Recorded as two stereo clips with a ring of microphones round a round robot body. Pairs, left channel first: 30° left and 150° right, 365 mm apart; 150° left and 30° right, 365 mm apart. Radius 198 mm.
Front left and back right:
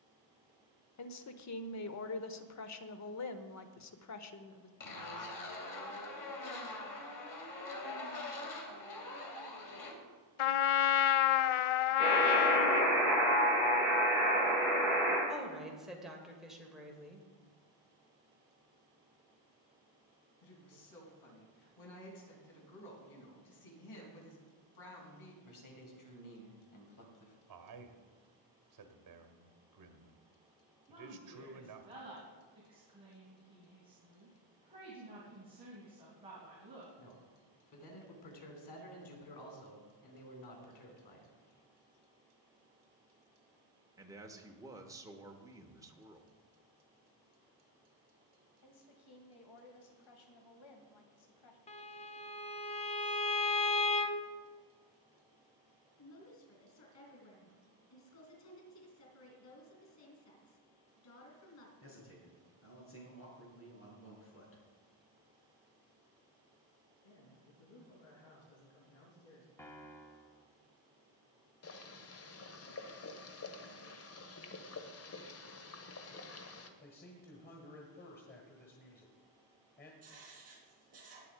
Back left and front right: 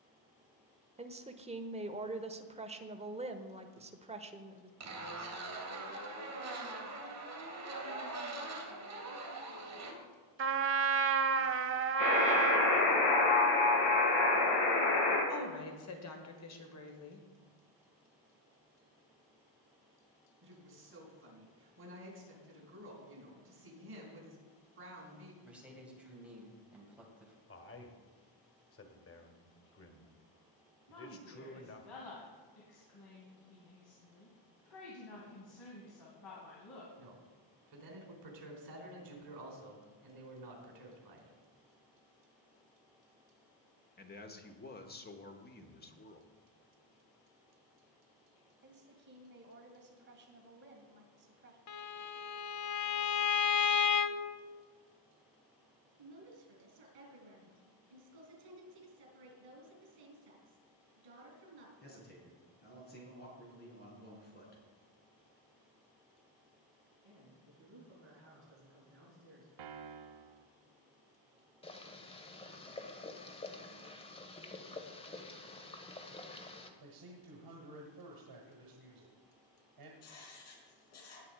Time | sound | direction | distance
1.0 | a woman speaking | 35° left | 1.0 m
4.8 | a zipper | 10° left | 2.5 m
10.4 | a trumpet | 30° left | 0.6 m
12.0 | a buzzer | 125° left | 5.5 m
15.3 | a woman speaking | 120° left | 2 m
20.4 | a woman speaking | 25° left | 4.5 m
25.4 | a man speaking | 55° left | 3 m
27.5 | a man speaking | 165° right | 1.8 m
30.9 | a woman speaking | 135° left | 3 m
37.0 | a man speaking | straight ahead | 4 m
44.0 | a man speaking | 140° left | 1.3 m
48.6 | a woman speaking | 30° left | 2.5 m
51.7 | a violin | 105° left | 0.5 m
56.0 | a woman speaking | 15° right | 4 m
61.8 | a man speaking | 85° left | 4.5 m
67.0 | a man speaking | 25° left | 5.5 m
69.6 | a piano | 55° right | 0.6 m
71.6 | boiling | 75° left | 1.2 m
76.8 | a man speaking | 30° right | 1.6 m
80.0 | writing | 140° left | 3.5 m